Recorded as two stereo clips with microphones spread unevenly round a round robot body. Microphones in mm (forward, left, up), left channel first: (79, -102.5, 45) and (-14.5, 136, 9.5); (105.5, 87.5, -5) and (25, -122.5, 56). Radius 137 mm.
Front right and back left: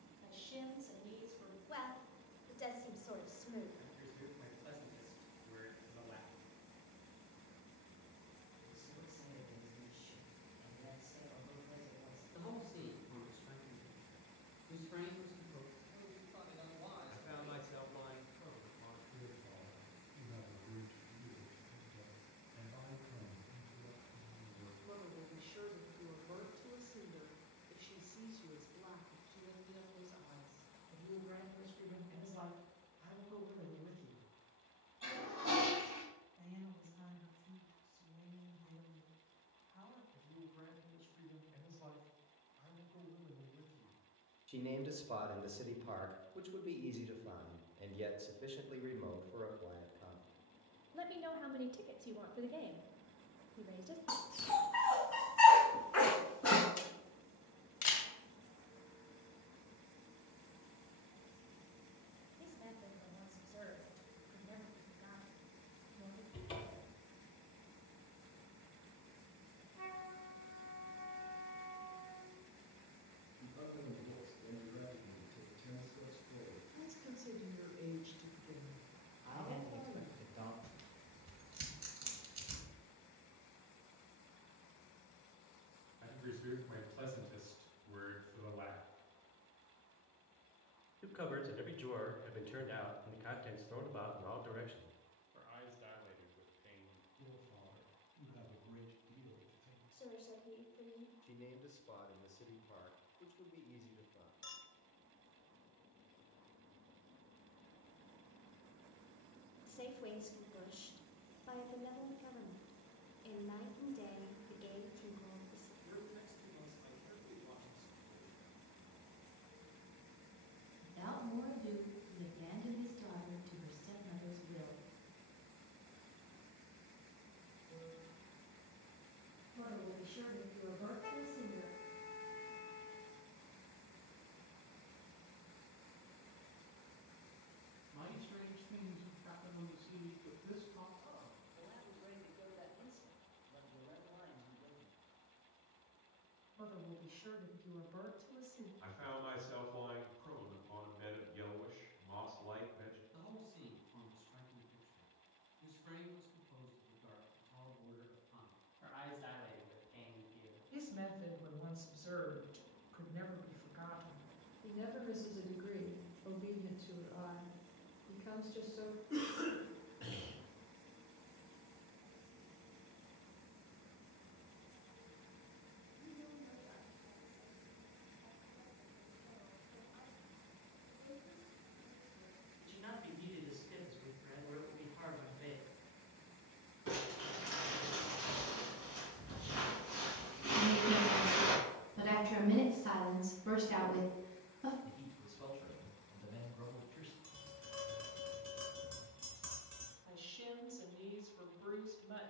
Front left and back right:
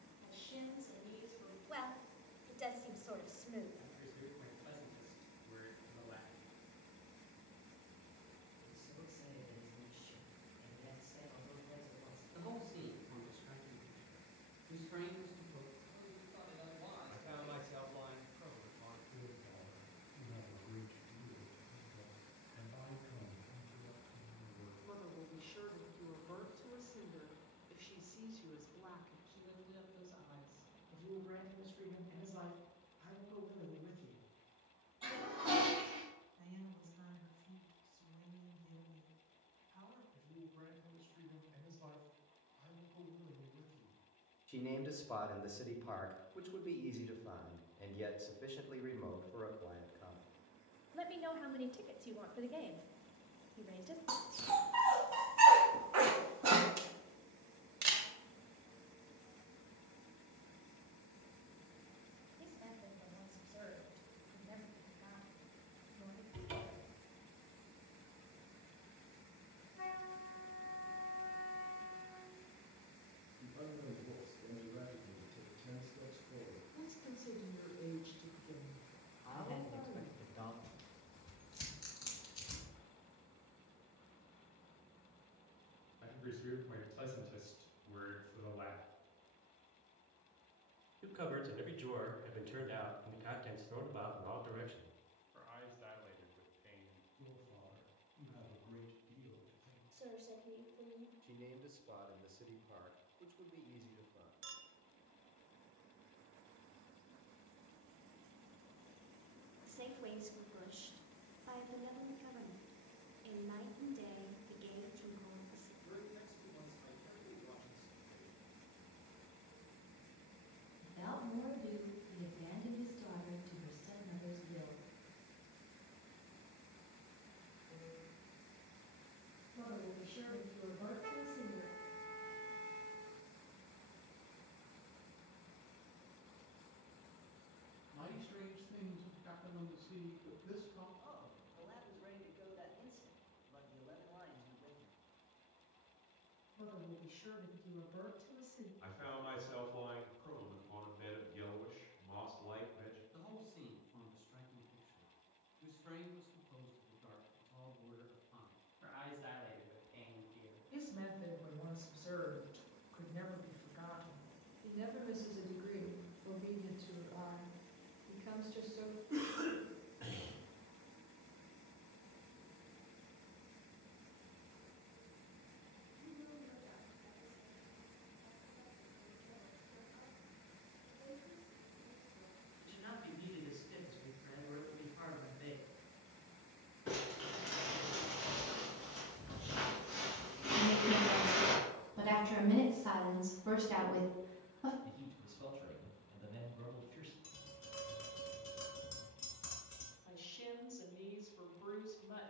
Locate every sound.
0.2 s a woman speaking: 70° left, 2.5 m
1.7 s a woman speaking: 5° left, 0.9 m
3.8 s a man speaking: 100° left, 3 m
8.6 s a man speaking: 110° left, 3 m
12.3 s a man speaking: 155° right, 1.5 m
15.7 s a man speaking: 175° right, 2.5 m
17.1 s a man speaking: 60° right, 1.0 m
19.1 s a man speaking: 100° left, 3 m
24.9 s a woman speaking: 110° left, 1.1 m
29.3 s a woman speaking: 170° left, 1.6 m
30.9 s a man speaking: 175° left, 3.5 m
35.0 s a toilet flushing: 175° left, 2.5 m
36.4 s a woman speaking: 155° right, 1.8 m
40.1 s a man speaking: 175° right, 1.5 m
44.5 s a man speaking: 105° left, 0.9 m
50.9 s a woman speaking: 125° left, 0.8 m
54.1 s a dog barking: 155° right, 1.0 m
56.8 s a camera shutter: 105° right, 1.6 m
62.4 s a woman speaking: 170° left, 1.3 m
66.3 s a cupboard door: 140° right, 1.1 m
69.8 s a flute: 115° left, 3.5 m
73.4 s a man speaking: 175° right, 3.5 m
76.7 s a woman speaking: 90° left, 1.7 m
79.2 s a man speaking: 75° left, 1.0 m
80.6 s tearing paper: 130° left, 1.2 m
86.0 s a man speaking: 90° left, 2.5 m
91.0 s a man speaking: 160° right, 1.1 m
95.3 s a man speaking: 145° left, 1.1 m
97.2 s a man speaking: 145° left, 3 m
99.9 s a woman speaking: 130° right, 1.3 m
101.2 s a man speaking: 100° right, 0.8 m
104.4 s a clink: 145° right, 0.7 m
109.7 s a woman speaking: 140° right, 0.9 m
115.8 s a man speaking: 120° left, 3 m
120.8 s a woman speaking: 85° left, 1.7 m
127.7 s a piano: 15° left, 1.1 m
129.6 s a woman speaking: 155° left, 2 m
131.0 s a flute: 95° right, 0.6 m
137.9 s a man speaking: 120° left, 3.5 m
141.0 s a man speaking: 150° left, 1.6 m
146.6 s a woman speaking: 65° left, 1.9 m
148.8 s a man speaking: 95° left, 2.5 m
153.1 s a man speaking: 145° left, 2.5 m
158.8 s a man speaking: 160° right, 2 m
160.7 s a woman speaking: 120° left, 2 m
164.6 s a woman speaking: 150° right, 1.0 m
169.1 s a cough: 150° left, 1.6 m
176.0 s a woman speaking: 170° right, 3 m
182.6 s a man speaking: 75° left, 3 m
186.9 s crumpling: 140° left, 3 m
190.6 s a woman speaking: 170° left, 2.5 m
194.8 s a man speaking: 165° right, 3 m
197.2 s tapping: 80° left, 2.5 m
200.1 s a woman speaking: 100° left, 1.8 m